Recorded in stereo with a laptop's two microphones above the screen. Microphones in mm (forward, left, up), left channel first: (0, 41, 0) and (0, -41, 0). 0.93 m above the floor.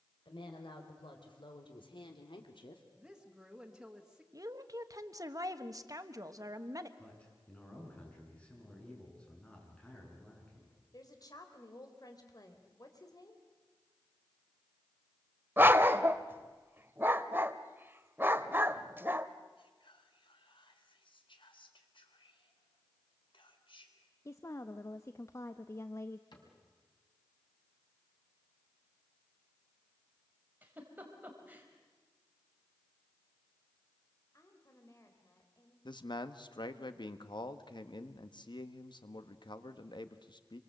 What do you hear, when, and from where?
0.2 s a woman speaking: 75° left (ahead or behind), 4 m
3.0 s a woman speaking: 5° right (ahead or behind), 1.7 m
4.3 s a woman speaking: 45° right (ahead or behind), 1.2 m
7.0 s a man speaking: 15° left (ahead or behind), 10 m
10.9 s a woman speaking: 50° left (ahead or behind), 4 m
15.6 s a dog barking: 25° right (ahead or behind), 0.8 m
19.6 s whispering: 85° left, 3.5 m
24.2 s a woman speaking: 35° left (ahead or behind), 1.0 m
26.3 s a cupboard door: 55° left (ahead or behind), 4 m
30.6 s a giggle: 20° right (ahead or behind), 4.5 m
34.3 s a woman speaking: 35° left (ahead or behind), 3.5 m
35.9 s a man speaking: 65° left (ahead or behind), 1.4 m